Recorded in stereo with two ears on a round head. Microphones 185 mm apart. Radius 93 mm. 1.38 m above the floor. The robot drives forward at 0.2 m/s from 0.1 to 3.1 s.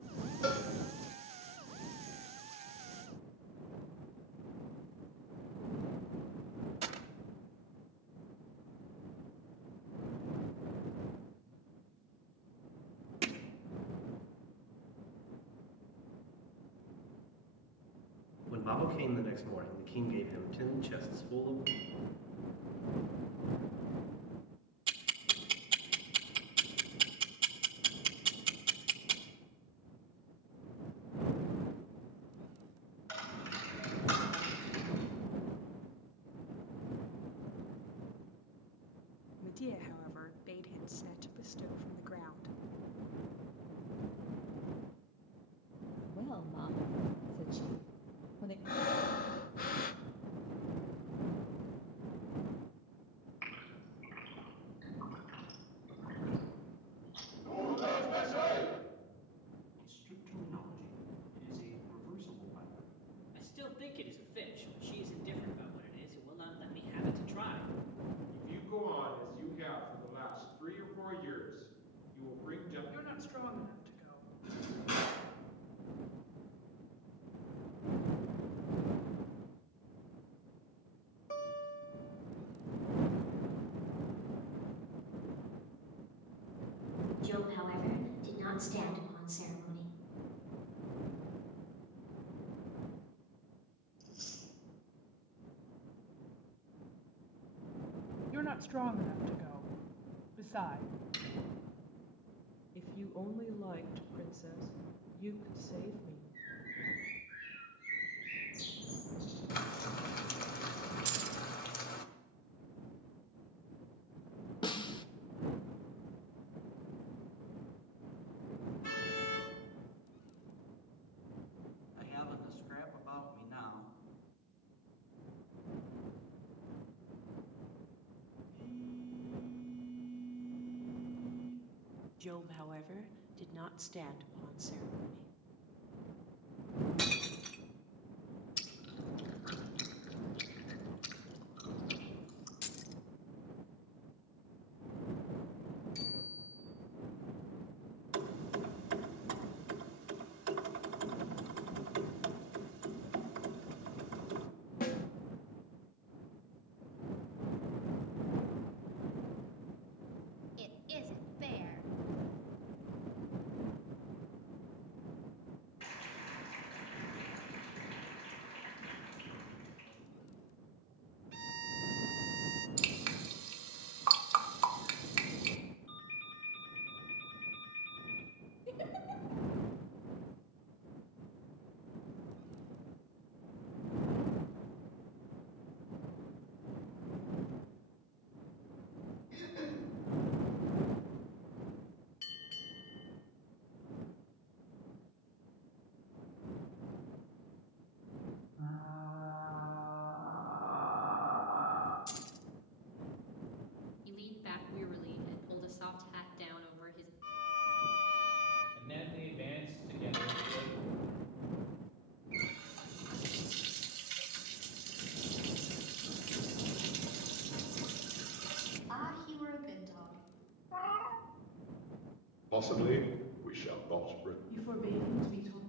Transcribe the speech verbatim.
When Baba came the next morning, the king gave him ten chests full of Medea, however, bade him snatch up a stone from the ground. Well, Mama, said she, when it In strict terminology, it is a reversible weapon. I still think it is a fish, but she is indifferent about what it is and will not let me have it to try. If you go on as you have for the last three or four years, you will bring down. You're not strong enough to go. Job, however, did not stand upon ceremony. You're not strong enough to go. Besides, if you only liked, Princess, you could save me. I haven't a scrap about me now. Job, however, did not stand upon ceremony. It isn't fair. He leaned back wearily and pulled a soft hat down over his. And then they advanced together to Ah, you were a good dog. Possibly we shall not return. You forbade him to be told.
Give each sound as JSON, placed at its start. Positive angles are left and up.
{"t": 0.4, "sound": "a cowbell", "side_deg": 20, "distance_m": 4.5}
{"t": 6.8, "sound": "a gunshot", "side_deg": -30, "distance_m": 1.2}
{"t": 13.2, "sound": "hammering", "side_deg": -30, "distance_m": 1.2}
{"t": 18.5, "sound": "a man speaking", "side_deg": 75, "distance_m": 4.0}
{"t": 21.7, "sound": "a clink", "side_deg": -15, "distance_m": 2.5}
{"t": 24.9, "sound": "ticking", "side_deg": -25, "distance_m": 1.0}
{"t": 33.1, "sound": "a dropped coin", "side_deg": 15, "distance_m": 8.5}
{"t": 39.4, "sound": "a woman speaking", "side_deg": 70, "distance_m": 0.5}
{"t": 46.1, "sound": "a woman speaking", "side_deg": 20, "distance_m": 0.7}
{"t": 48.6, "sound": "breathing", "side_deg": 45, "distance_m": 0.5}
{"t": 53.4, "sound": "a gasp", "side_deg": 15, "distance_m": 9.5}
{"t": 57.5, "sound": "a shout", "side_deg": 20, "distance_m": 3.0}
{"t": 59.8, "sound": "a man speaking", "side_deg": 10, "distance_m": 9.5}
{"t": 63.3, "sound": "a man speaking", "side_deg": 40, "distance_m": 4.0}
{"t": 68.3, "sound": "a woman speaking", "side_deg": 50, "distance_m": 9.5}
{"t": 72.9, "sound": "a woman speaking", "side_deg": 70, "distance_m": 4.5}
{"t": 74.4, "sound": "a drawer", "side_deg": 85, "distance_m": 8.5}
{"t": 81.3, "sound": "a guitar", "side_deg": 40, "distance_m": 1.7}
{"t": 87.2, "sound": "a woman speaking", "side_deg": 50, "distance_m": 9.0}
{"t": 94.0, "sound": "chewing", "side_deg": 5, "distance_m": 9.0}
{"t": 98.3, "sound": "a woman speaking", "side_deg": -5, "distance_m": 0.5}
{"t": 101.1, "sound": "a snare drum", "side_deg": 20, "distance_m": 4.0}
{"t": 102.8, "sound": "a woman speaking", "side_deg": 15, "distance_m": 0.9}
{"t": 106.3, "sound": "a bird", "side_deg": 80, "distance_m": 8.0}
{"t": 109.5, "sound": "frying", "side_deg": 45, "distance_m": 1.3}
{"t": 111.0, "sound": "keys jangling", "side_deg": -75, "distance_m": 1.0}
{"t": 114.6, "sound": "a snare drum", "side_deg": 25, "distance_m": 0.6}
{"t": 118.8, "sound": "a car horn", "side_deg": 45, "distance_m": 8.0}
{"t": 122.0, "sound": "a man speaking", "side_deg": 85, "distance_m": 2.5}
{"t": 128.5, "sound": "a phone buzzing", "side_deg": -5, "distance_m": 3.5}
{"t": 132.2, "sound": "a woman speaking", "side_deg": -5, "distance_m": 1.6}
{"t": 137.0, "sound": "breaking glass", "side_deg": 0, "distance_m": 1.1}
{"t": 138.6, "sound": "chewing", "side_deg": 65, "distance_m": 2.0}
{"t": 142.6, "sound": "keys jangling", "side_deg": 50, "distance_m": 0.5}
{"t": 145.9, "sound": "a bicycle bell", "side_deg": 15, "distance_m": 6.0}
{"t": 148.1, "sound": "keys jangling", "side_deg": -65, "distance_m": 1.4}
{"t": 154.8, "sound": "a snare drum", "side_deg": 45, "distance_m": 0.8}
{"t": 160.6, "sound": "a woman speaking", "side_deg": -70, "distance_m": 1.0}
{"t": 165.8, "sound": "a clap", "side_deg": 30, "distance_m": 6.0}
{"t": 171.3, "sound": "a violin", "side_deg": -60, "distance_m": 0.6}
{"t": 172.8, "sound": "dripping", "side_deg": -80, "distance_m": 1.3}
{"t": 175.9, "sound": "a ringtone", "side_deg": 85, "distance_m": 6.0}
{"t": 178.7, "sound": "a giggle", "side_deg": 30, "distance_m": 4.5}
{"t": 189.3, "sound": "throat clearing", "side_deg": 40, "distance_m": 8.5}
{"t": 192.2, "sound": "a bell", "side_deg": 85, "distance_m": 1.9}
{"t": 198.6, "sound": "frying", "side_deg": 70, "distance_m": 7.0}
{"t": 202.1, "sound": "keys jangling", "side_deg": 20, "distance_m": 0.6}
{"t": 204.1, "sound": "a woman speaking", "side_deg": 70, "distance_m": 2.5}
{"t": 207.2, "sound": "a violin", "side_deg": 55, "distance_m": 2.5}
{"t": 208.7, "sound": "a man speaking", "side_deg": 35, "distance_m": 4.0}
{"t": 210.1, "sound": "a dropped coin", "side_deg": 65, "distance_m": 8.5}
{"t": 212.3, "sound": "a running tap", "side_deg": -75, "distance_m": 1.1}
{"t": 218.9, "sound": "a woman speaking", "side_deg": 20, "distance_m": 8.0}
{"t": 220.7, "sound": "a cat meowing", "side_deg": 40, "distance_m": 1.1}
{"t": 222.5, "sound": "a man speaking", "side_deg": 70, "distance_m": 5.0}
{"t": 224.5, "sound": "a woman speaking", "side_deg": 70, "distance_m": 2.0}